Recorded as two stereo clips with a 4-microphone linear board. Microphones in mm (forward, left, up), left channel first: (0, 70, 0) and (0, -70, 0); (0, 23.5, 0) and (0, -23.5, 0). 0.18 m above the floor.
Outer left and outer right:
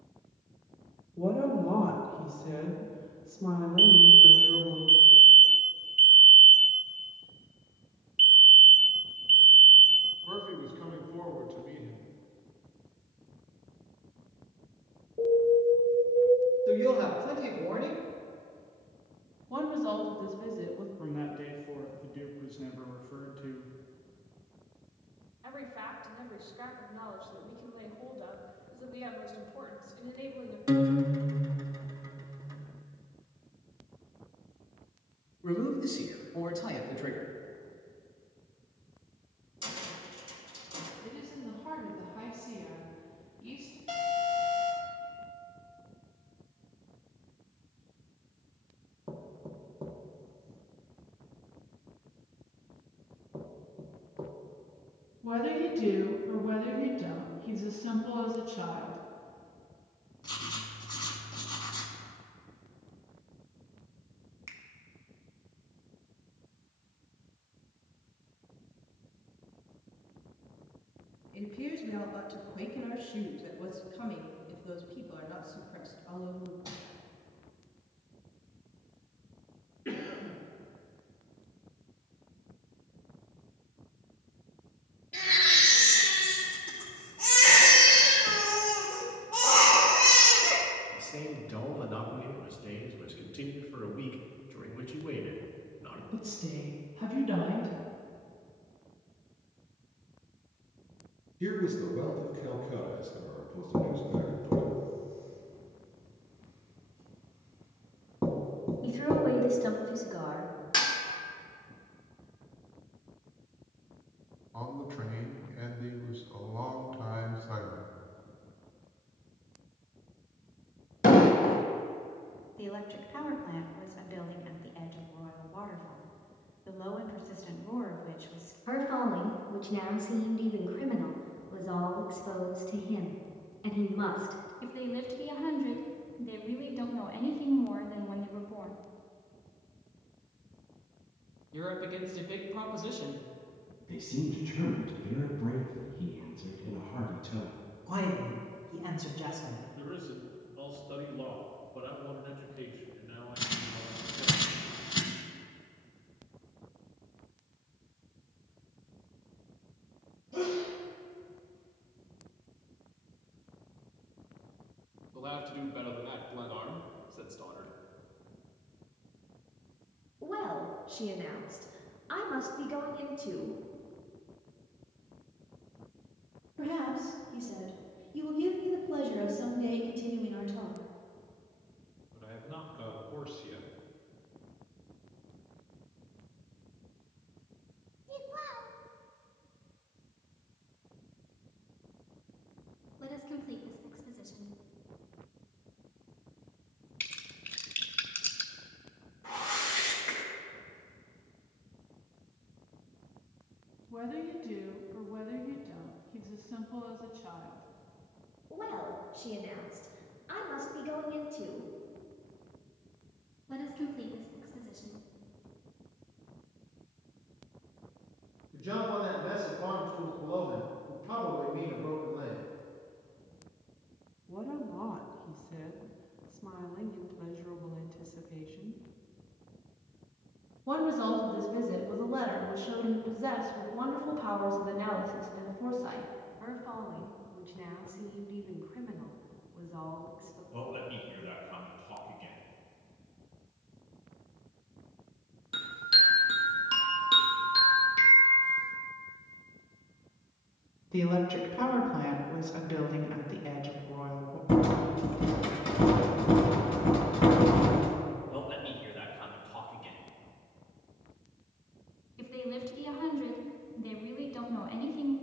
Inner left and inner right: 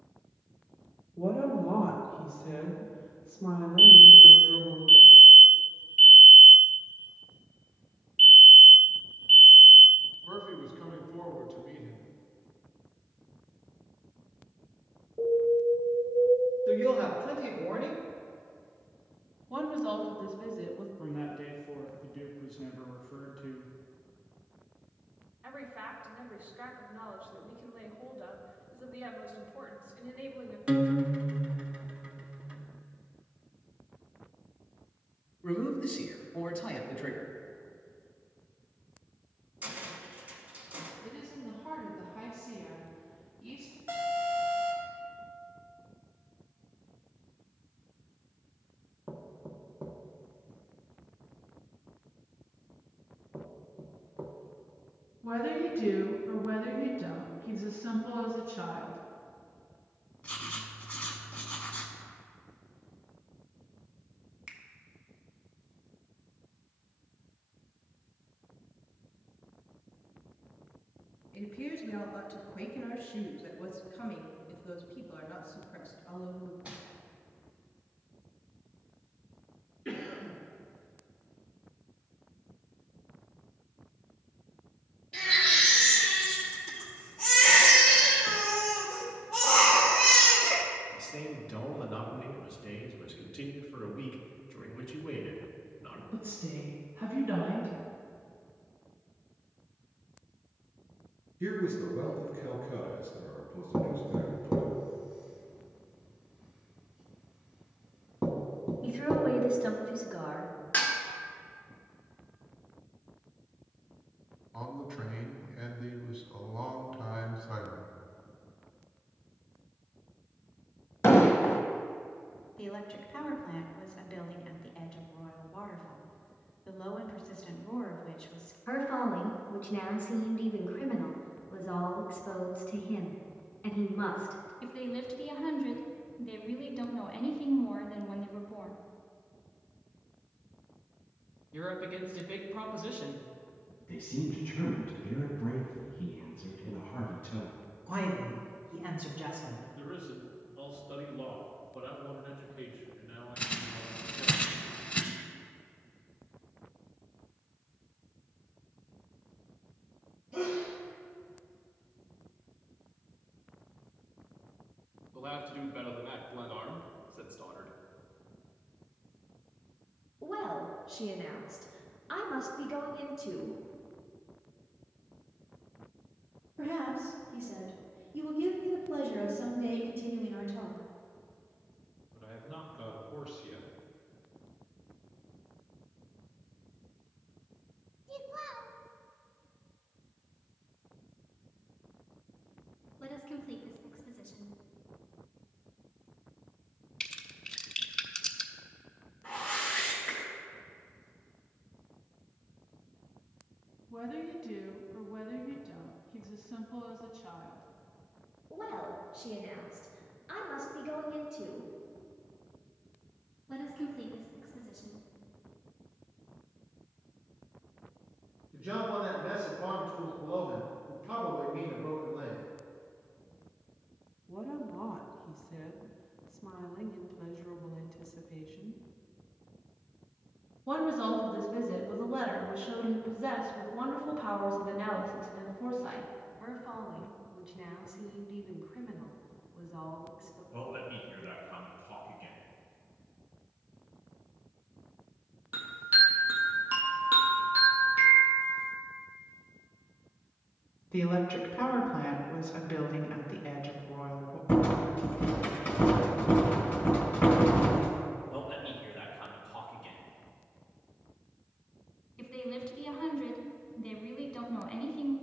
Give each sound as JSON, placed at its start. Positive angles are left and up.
{"t": 1.2, "sound": "a woman speaking", "side_deg": 20, "distance_m": 3.0}
{"t": 3.8, "sound": "a fire alarm", "side_deg": 0, "distance_m": 2.0}
{"t": 10.2, "sound": "a man speaking", "side_deg": -10, "distance_m": 1.3}
{"t": 15.2, "sound": "an alarm", "side_deg": -45, "distance_m": 3.0}
{"t": 16.7, "sound": "a woman speaking", "side_deg": -25, "distance_m": 2.5}
{"t": 19.5, "sound": "a woman speaking", "side_deg": -20, "distance_m": 1.0}
{"t": 21.0, "sound": "a man speaking", "side_deg": 5, "distance_m": 1.1}
{"t": 25.4, "sound": "a woman speaking", "side_deg": -30, "distance_m": 1.2}
{"t": 30.7, "sound": "a guitar", "side_deg": -25, "distance_m": 0.6}
{"t": 35.4, "sound": "a man speaking", "side_deg": 25, "distance_m": 1.1}
{"t": 39.6, "sound": "a cupboard door", "side_deg": -35, "distance_m": 1.1}
{"t": 41.0, "sound": "a woman speaking", "side_deg": -10, "distance_m": 3.0}
{"t": 43.9, "sound": "an alarm", "side_deg": -55, "distance_m": 1.4}
{"t": 49.1, "sound": "knocking", "side_deg": -40, "distance_m": 0.8}
{"t": 55.2, "sound": "a woman speaking", "side_deg": -55, "distance_m": 2.5}
{"t": 60.2, "sound": "writing", "side_deg": 30, "distance_m": 1.0}
{"t": 64.5, "sound": "a finger snap", "side_deg": -20, "distance_m": 1.0}
{"t": 71.3, "sound": "a woman speaking", "side_deg": 35, "distance_m": 1.8}
{"t": 76.7, "sound": "crumpling", "side_deg": -25, "distance_m": 1.7}
{"t": 79.8, "sound": "a cough", "side_deg": 15, "distance_m": 2.5}
{"t": 85.1, "sound": "a baby crying", "side_deg": 10, "distance_m": 3.0}
{"t": 90.9, "sound": "a man speaking", "side_deg": 10, "distance_m": 2.0}
{"t": 96.1, "sound": "a woman speaking", "side_deg": -50, "distance_m": 1.9}
{"t": 101.4, "sound": "a man speaking", "side_deg": -60, "distance_m": 2.5}
{"t": 103.7, "sound": "knocking", "side_deg": -15, "distance_m": 1.2}
{"t": 108.8, "sound": "a woman speaking", "side_deg": -20, "distance_m": 1.5}
{"t": 110.7, "sound": "dishes clattering", "side_deg": 35, "distance_m": 1.4}
{"t": 114.5, "sound": "a man speaking", "side_deg": -15, "distance_m": 1.3}
{"t": 121.0, "sound": "an explosion", "side_deg": 65, "distance_m": 1.2}
{"t": 122.6, "sound": "a woman speaking", "side_deg": 15, "distance_m": 1.1}
{"t": 128.7, "sound": "a woman speaking", "side_deg": 35, "distance_m": 1.7}
{"t": 134.6, "sound": "a woman speaking", "side_deg": 15, "distance_m": 1.0}
{"t": 141.5, "sound": "a woman speaking", "side_deg": -30, "distance_m": 1.4}
{"t": 143.8, "sound": "a woman speaking", "side_deg": 35, "distance_m": 1.9}
{"t": 147.9, "sound": "a man speaking", "side_deg": -30, "distance_m": 1.7}
{"t": 149.6, "sound": "a man speaking", "side_deg": -25, "distance_m": 2.5}
{"t": 153.4, "sound": "a bird", "side_deg": 30, "distance_m": 1.0}
{"t": 160.3, "sound": "a sneeze", "side_deg": -25, "distance_m": 3.0}
{"t": 165.1, "sound": "a man speaking", "side_deg": -30, "distance_m": 1.2}
{"t": 170.2, "sound": "a woman speaking", "side_deg": -10, "distance_m": 1.9}
{"t": 176.6, "sound": "a woman speaking", "side_deg": -45, "distance_m": 3.0}
{"t": 182.1, "sound": "a man speaking", "side_deg": -5, "distance_m": 2.5}
{"t": 188.1, "sound": "a child speaking", "side_deg": -15, "distance_m": 0.6}
{"t": 193.0, "sound": "a woman speaking", "side_deg": 25, "distance_m": 1.4}
{"t": 197.0, "sound": "a crack", "side_deg": 15, "distance_m": 0.5}
{"t": 199.2, "sound": "a whoosh", "side_deg": 25, "distance_m": 3.0}
{"t": 203.9, "sound": "a woman speaking", "side_deg": -10, "distance_m": 1.1}
{"t": 208.5, "sound": "a woman speaking", "side_deg": -15, "distance_m": 3.0}
{"t": 213.5, "sound": "a woman speaking", "side_deg": 0, "distance_m": 1.6}
{"t": 218.5, "sound": "a man speaking", "side_deg": -30, "distance_m": 1.9}
{"t": 224.3, "sound": "a woman speaking", "side_deg": 5, "distance_m": 1.1}
{"t": 230.7, "sound": "a woman speaking", "side_deg": -25, "distance_m": 1.8}
{"t": 236.4, "sound": "a woman speaking", "side_deg": -15, "distance_m": 1.2}
{"t": 240.5, "sound": "a man speaking", "side_deg": -50, "distance_m": 2.5}
{"t": 245.5, "sound": "a chime", "side_deg": -40, "distance_m": 1.4}
{"t": 250.9, "sound": "a woman speaking", "side_deg": 30, "distance_m": 1.5}
{"t": 254.5, "sound": "a rattle", "side_deg": 35, "distance_m": 1.6}
{"t": 258.3, "sound": "a man speaking", "side_deg": 5, "distance_m": 3.0}
{"t": 262.2, "sound": "a woman speaking", "side_deg": 20, "distance_m": 1.4}